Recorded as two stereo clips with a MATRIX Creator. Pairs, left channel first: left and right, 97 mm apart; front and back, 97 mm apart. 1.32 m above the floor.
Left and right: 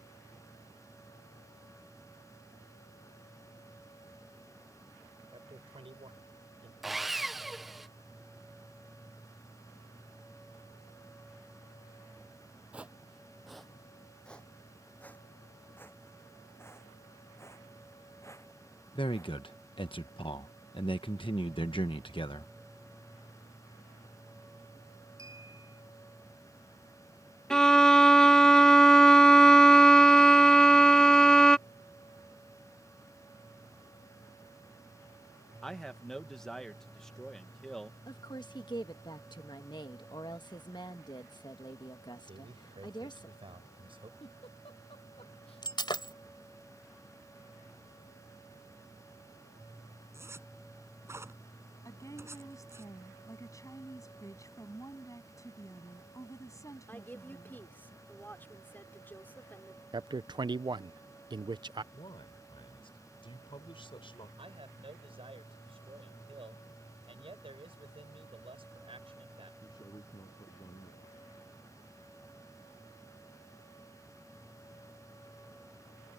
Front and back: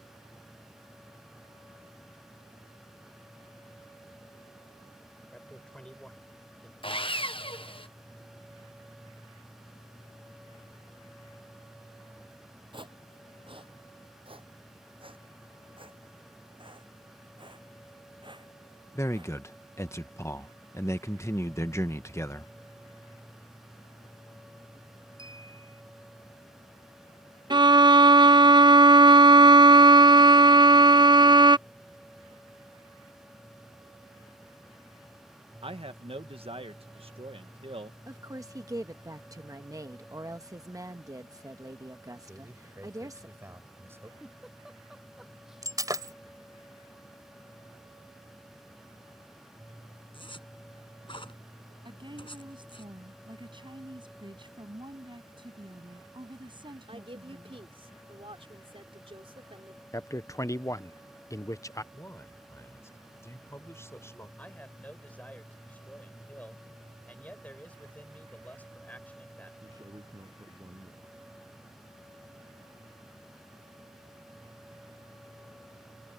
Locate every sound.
5.3 s a man speaking: 80° right
6.8 s sawing: 5° right
12.7 s footsteps: 165° right; by 19.4 s 145° left
18.9 s a man speaking: 60° left
25.2 s a clink: 145° right
27.5 s a violin: 170° left
35.6 s a man speaking: 175° left
38.1 s a woman speaking: 125° left
42.3 s a man speaking: 115° right
44.2 s a giggle: 95° left
45.6 s breaking glass: 130° left
50.1 s a zipper: 30° right
51.9 s a woman speaking: 145° left
56.9 s a woman speaking: 160° left
59.9 s a man speaking: 55° right
61.9 s a man speaking: 65° left
64.4 s a man speaking: 75° right
69.6 s a man speaking: 130° left